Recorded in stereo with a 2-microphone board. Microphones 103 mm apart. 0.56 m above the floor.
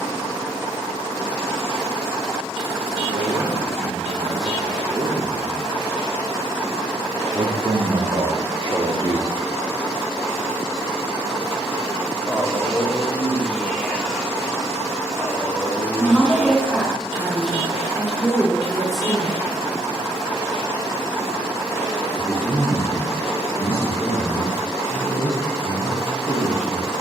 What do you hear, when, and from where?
3.0 s a man speaking: 10° right (ahead or behind), 3 m
7.3 s a man speaking: 50° right (ahead or behind), 0.8 m
12.3 s a man speaking: 5° left (ahead or behind), 1.2 m
16.0 s a woman speaking: 5° left (ahead or behind), 2.5 m
22.1 s a man speaking: 70° left (ahead or behind), 4 m